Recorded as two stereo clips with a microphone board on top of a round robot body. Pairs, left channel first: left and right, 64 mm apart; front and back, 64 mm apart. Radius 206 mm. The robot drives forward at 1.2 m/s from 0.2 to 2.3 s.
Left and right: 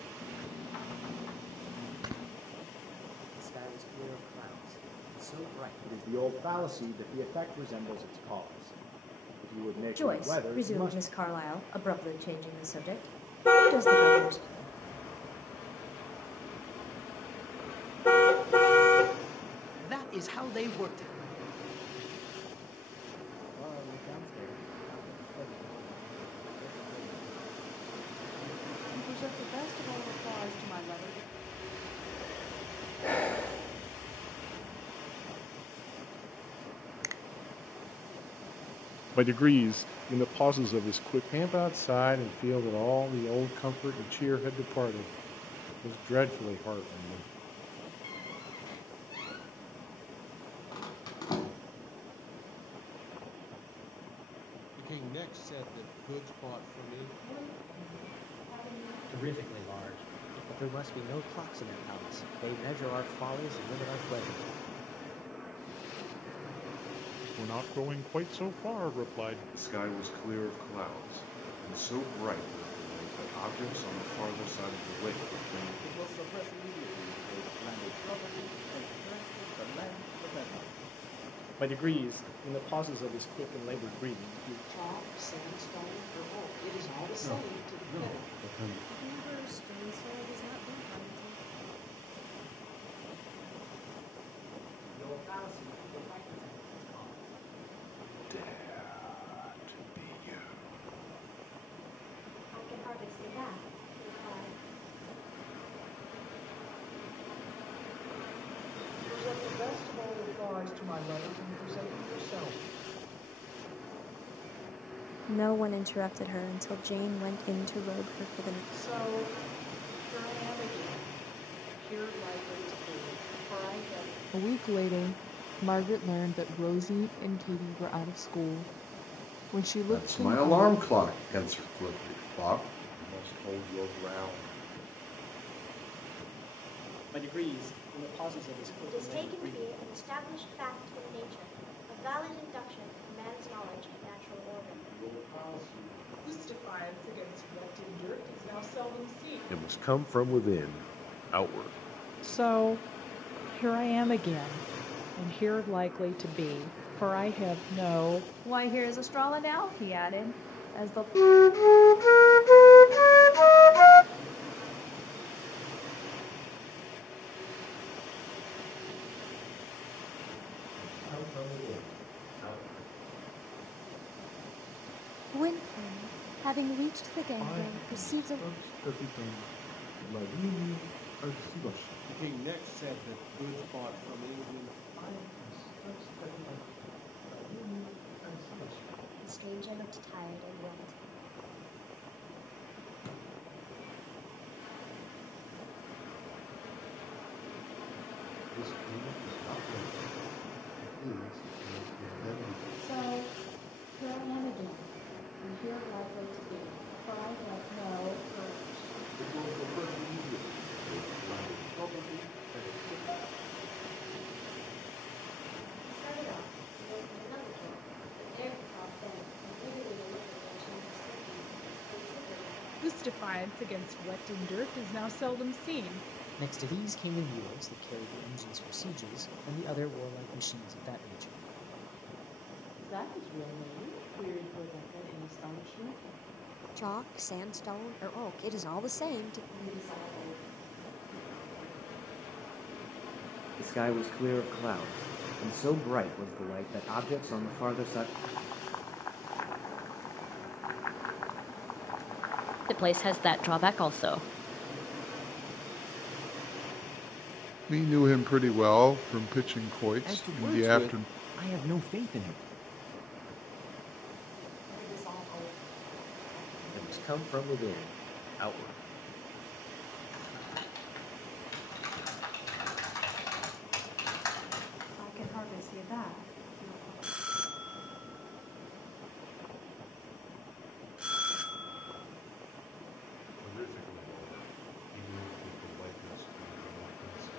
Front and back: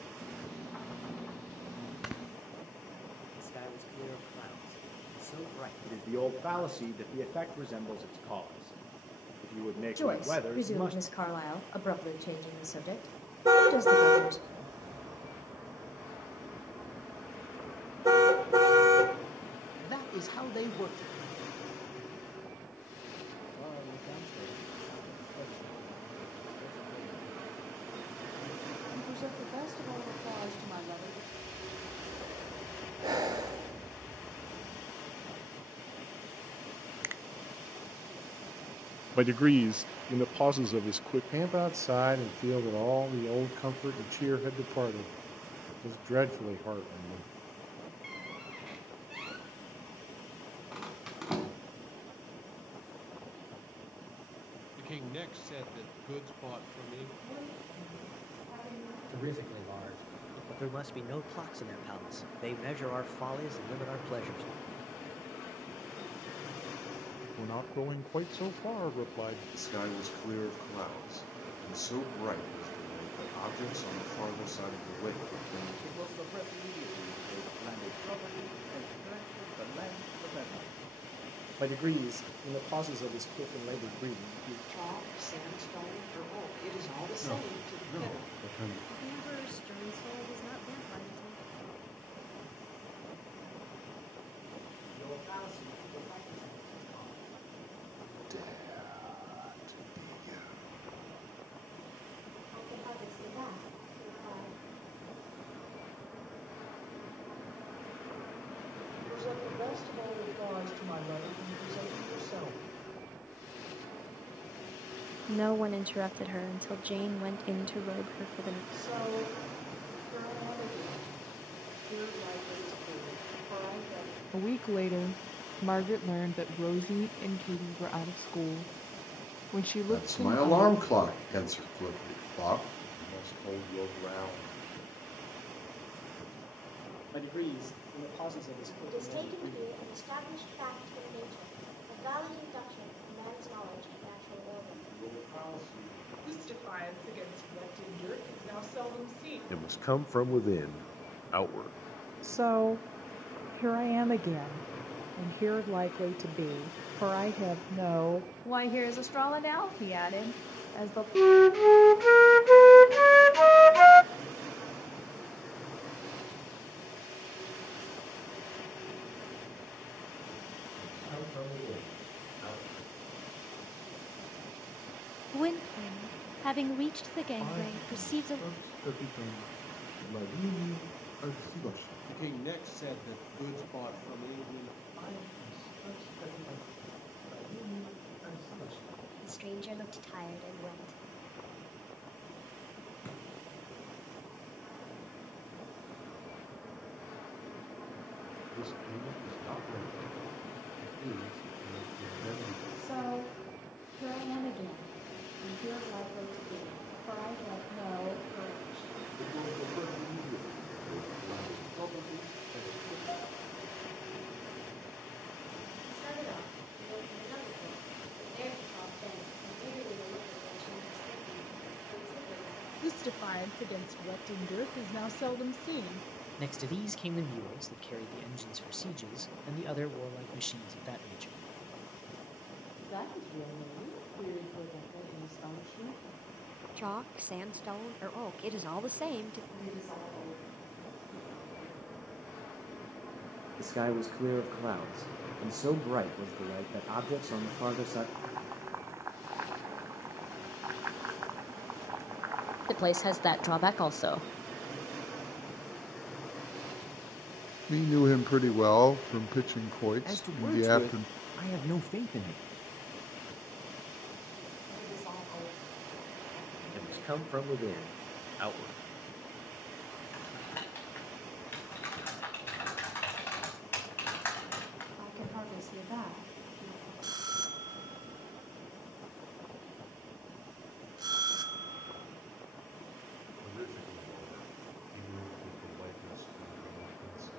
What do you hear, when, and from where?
2.0 s snoring: 90° right, 0.5 m; by 2.2 s 125° right, 0.6 m
3.4 s a man speaking: 55° right, 3 m
5.9 s a man speaking: 105° right, 1.2 m
10.0 s a woman speaking: 40° left, 1.8 m
13.4 s a car horn: 150° left, 3 m
19.8 s a man speaking: straight ahead, 1.8 m
23.6 s a man speaking: 30° left, 1.6 m
28.9 s a woman speaking: 165° left, 2 m
31.3 s breathing: 155° left, 1.7 m
37.0 s a finger snap: 125° right, 0.7 m
39.1 s a man speaking: 125° left, 0.6 m
41.3 s a man speaking: 140° left, 1.0 m
48.0 s a squeak: 95° left, 3.5 m
54.8 s a man speaking: 105° left, 1.5 m
57.2 s a woman speaking: 115° left, 7 m
59.1 s a man speaking: 150° left, 4 m
60.5 s a man speaking: 85° left, 0.9 m
67.4 s a man speaking: 5° right, 0.6 m
69.5 s a man speaking: 30° left, 3.5 m
75.8 s a man speaking: 120° left, 2.5 m
81.6 s a man speaking: 155° left, 1.7 m
84.7 s a woman speaking: 100° left, 4.5 m
87.2 s a man speaking: 95° right, 2.5 m
88.9 s a woman speaking: 75° right, 2 m
94.8 s a man speaking: 35° left, 6.5 m
98.3 s whispering: 145° left, 1.5 m
102.5 s a woman speaking: 165° left, 5 m
108.9 s a woman speaking: 165° right, 5.5 m
115.3 s a woman speaking: 115° left, 0.8 m
118.7 s a woman speaking: 175° left, 4.5 m
124.3 s a woman speaking: 65° left, 0.5 m
129.9 s a man speaking: 35° left, 3 m
133.0 s a man speaking: 30° right, 2.5 m
137.1 s a man speaking: 10° left, 3.5 m
138.9 s a woman speaking: 170° right, 5.5 m
144.7 s a man speaking: 90° left, 9 m
146.2 s a woman speaking: 100° left, 5.5 m
149.5 s a man speaking: 45° left, 0.5 m
152.2 s a woman speaking: 160° left, 0.8 m
158.4 s a woman speaking: 45° left, 1.5 m
161.2 s a flute: 90° left, 0.6 m
170.8 s a man speaking: 55° left, 6.5 m
175.3 s a woman speaking: 75° right, 0.9 m
177.4 s a man speaking: 45° left, 2.5 m
182.1 s a man speaking: 40° right, 2 m
185.0 s a man speaking: 95° left, 7.5 m
189.2 s a woman speaking: 95° right, 2.5 m
193.1 s a thud: 60° left, 5 m
198.5 s a man speaking: 100° left, 2.5 m
202.8 s a woman speaking: 100° left, 2.5 m
209.2 s a man speaking: 160° right, 3.5 m
213.1 s a piano: 50° left, 8.5 m
215.9 s a woman speaking: 90° left, 6.5 m
222.8 s a woman speaking: 10° left, 1.0 m
226.4 s a man speaking: 80° left, 1.3 m
232.8 s a woman speaking: 40° left, 2.5 m
236.8 s a woman speaking: 110° left, 0.8 m
239.5 s a woman speaking: 75° left, 9 m
243.6 s a man speaking: 155° left, 1.1 m
248.2 s boiling: 130° left, 0.9 m
252.7 s a woman speaking: 25° left, 0.8 m
257.7 s a man speaking: 10° right, 0.6 m
260.1 s a man speaking: 35° right, 0.9 m
264.7 s a woman speaking: 45° left, 7.5 m
266.7 s a man speaking: 120° left, 1.7 m
270.1 s typing on a keyboard: 60° left, 6 m
275.0 s a woman speaking: 145° left, 3 m
277.0 s a bell: 165° right, 0.8 m
283.4 s a man speaking: 135° left, 5 m